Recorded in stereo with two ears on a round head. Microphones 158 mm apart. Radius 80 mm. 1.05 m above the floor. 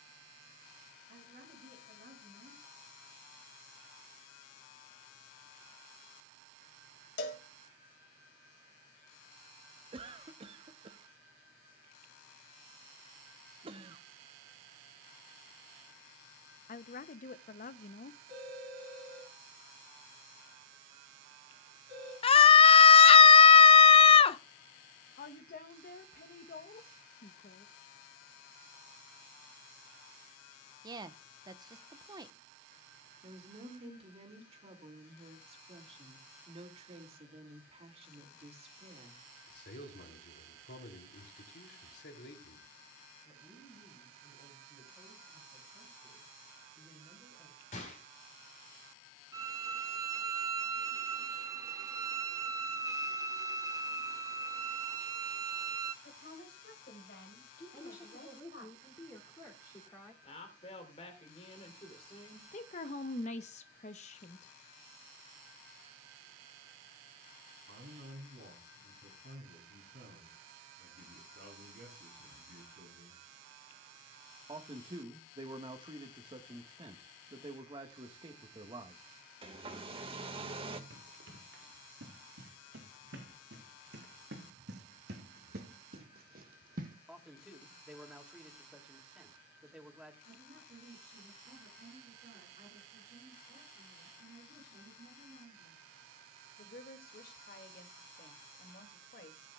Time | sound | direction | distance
1.1 | a woman speaking | 45° right (ahead or behind) | 6.5 m
7.2 | a cowbell | 60° left (ahead or behind) | 1.6 m
9.9 | a cough | 30° right (ahead or behind) | 0.6 m
16.7 | a woman speaking | 45° left (ahead or behind) | 0.5 m
18.3 | a phone ringing | 60° right (ahead or behind) | 6 m
22.2 | a scream | 35° left (ahead or behind) | 0.5 m
25.2 | a woman speaking | 55° left (ahead or behind) | 0.9 m
30.8 | a woman speaking | 25° right (ahead or behind) | 0.7 m
33.2 | a woman speaking | 35° right (ahead or behind) | 2.5 m
39.5 | a man speaking | 65° left (ahead or behind) | 2.5 m
43.2 | a woman speaking | 10° right (ahead or behind) | 5.5 m
47.7 | a gunshot | 45° left (ahead or behind) | 4 m
49.3 | a violin | 20° right (ahead or behind) | 0.6 m
56.0 | a woman speaking | 55° left (ahead or behind) | 4 m
57.7 | a woman speaking | 20° left (ahead or behind) | 2.5 m
60.2 | a woman speaking | 35° left (ahead or behind) | 3 m
62.5 | a woman speaking | 40° left (ahead or behind) | 0.8 m
67.7 | a man speaking | 50° right (ahead or behind) | 7.5 m
74.5 | a man speaking | 25° right (ahead or behind) | 1.3 m
79.4 | a hair dryer | 30° right (ahead or behind) | 1.4 m
80.9 | running footsteps | 80° right | 5 m
87.1 | a man speaking | 5° right (ahead or behind) | 2.5 m
90.2 | a woman speaking | 40° right (ahead or behind) | 9.5 m
96.6 | a woman speaking | 50° left (ahead or behind) | 1.9 m